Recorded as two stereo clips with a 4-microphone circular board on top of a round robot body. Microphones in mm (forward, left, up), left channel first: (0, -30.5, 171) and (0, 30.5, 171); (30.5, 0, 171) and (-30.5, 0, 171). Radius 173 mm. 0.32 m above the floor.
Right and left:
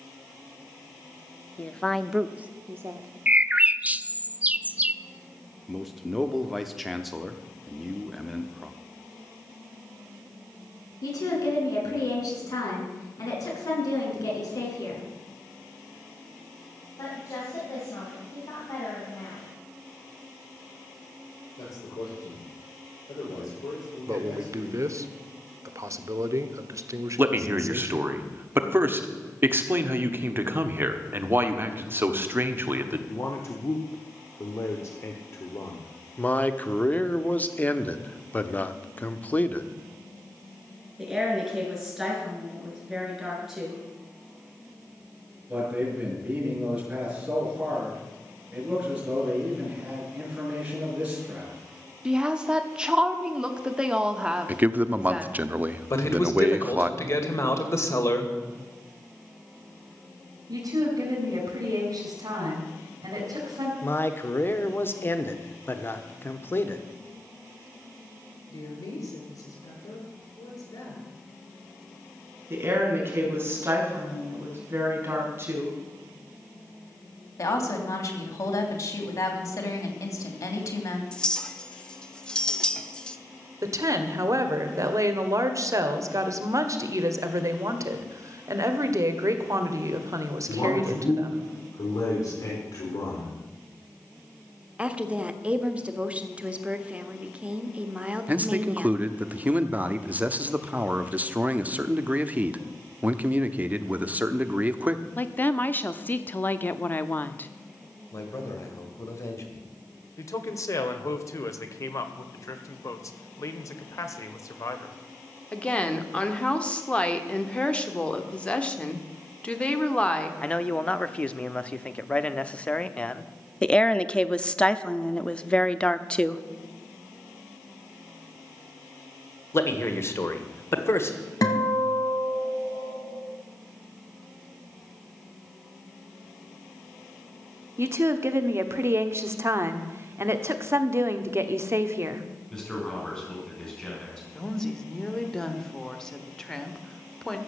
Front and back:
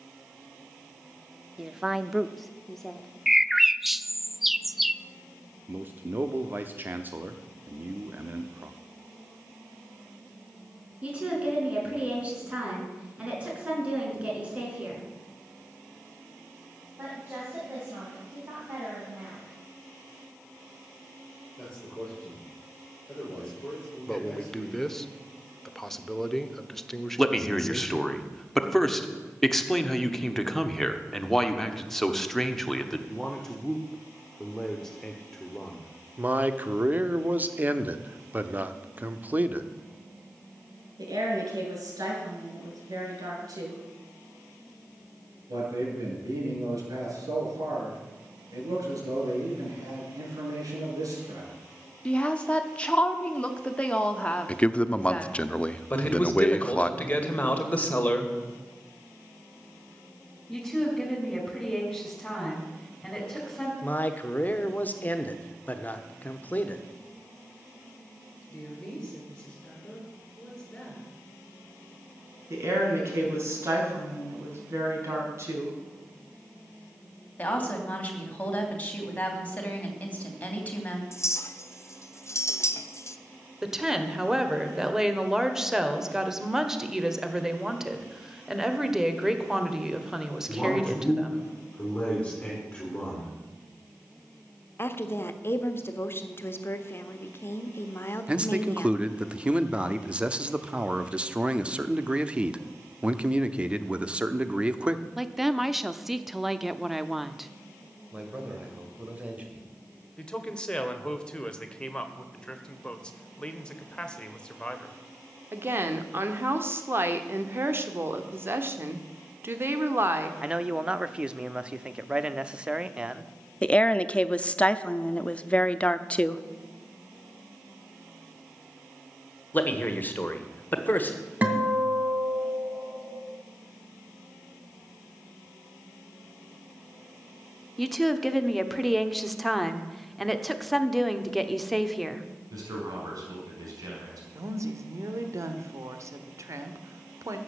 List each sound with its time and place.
1.6 s a woman speaking: 110° right, 0.9 m; by 3.1 s 80° left, 1.2 m
3.3 s a bird: 95° left, 0.7 m
5.7 s a man speaking: straight behind, 1.2 m
11.0 s a woman speaking: 110° right, 5 m
17.0 s a woman speaking: 120° right, 4 m
21.6 s a man speaking: 75° right, 8.5 m
24.1 s a man speaking: 85° left, 1.3 m
27.2 s a man speaking: 80° left, 1.6 m
33.1 s a man speaking: 80° right, 1.7 m
36.2 s a man speaking: 135° right, 1.2 m
41.0 s a woman speaking: 175° left, 6.5 m
45.5 s a man speaking: 165° left, 7 m
52.0 s a woman speaking: 35° left, 1.3 m
54.5 s a man speaking: 55° left, 0.9 m
55.9 s a man speaking: 60° right, 2.5 m
60.5 s a woman speaking: 80° left, 4 m
63.8 s a man speaking: 50° right, 1.4 m
68.5 s a woman speaking: 75° right, 7 m
72.5 s a woman speaking: 140° left, 5 m
77.4 s a woman speaking: 65° right, 3 m
81.1 s a clink: 15° right, 1.1 m
83.6 s a woman speaking: 100° left, 1.8 m
90.5 s a man speaking: 70° right, 5 m
94.8 s a woman speaking: 30° left, 1.7 m
98.3 s a man speaking: 125° left, 1.1 m
105.2 s a woman speaking: 95° right, 1.0 m
108.1 s a man speaking: 115° right, 3 m
110.2 s a man speaking: 70° right, 1.8 m
115.5 s a woman speaking: 150° right, 1.6 m
120.4 s a man speaking: 130° right, 0.9 m
123.6 s a woman speaking: 40° right, 0.9 m
129.5 s a man speaking: 55° right, 1.7 m
131.4 s a guitar: 115° right, 2.5 m
137.8 s a woman speaking: 90° left, 1.5 m
142.5 s a man speaking: 170° right, 5.5 m
144.3 s a woman speaking: 165° right, 1.6 m